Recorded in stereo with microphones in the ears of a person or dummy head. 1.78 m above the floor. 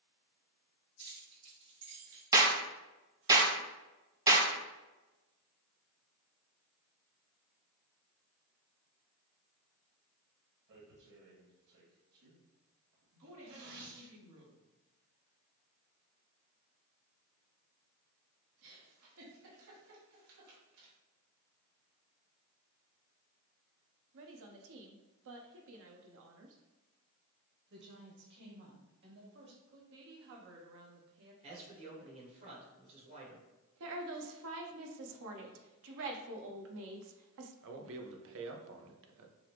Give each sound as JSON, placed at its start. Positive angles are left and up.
{"t": 1.0, "sound": "keys jangling", "side_deg": -60, "distance_m": 2.5}
{"t": 2.3, "sound": "a clap", "side_deg": -15, "distance_m": 0.8}
{"t": 10.7, "sound": "tearing paper", "side_deg": -65, "distance_m": 2.5}
{"t": 13.1, "sound": "a woman speaking", "side_deg": -70, "distance_m": 1.8}
{"t": 18.6, "sound": "a giggle", "side_deg": -75, "distance_m": 1.7}
{"t": 24.1, "sound": "a woman speaking", "side_deg": -70, "distance_m": 0.8}
{"t": 27.7, "sound": "a woman speaking", "side_deg": -60, "distance_m": 1.4}
{"t": 29.9, "sound": "a woman speaking", "side_deg": -60, "distance_m": 0.8}
{"t": 31.4, "sound": "a man speaking", "side_deg": -35, "distance_m": 1.3}
{"t": 33.8, "sound": "a woman speaking", "side_deg": -70, "distance_m": 0.8}
{"t": 37.6, "sound": "a man speaking", "side_deg": -65, "distance_m": 0.8}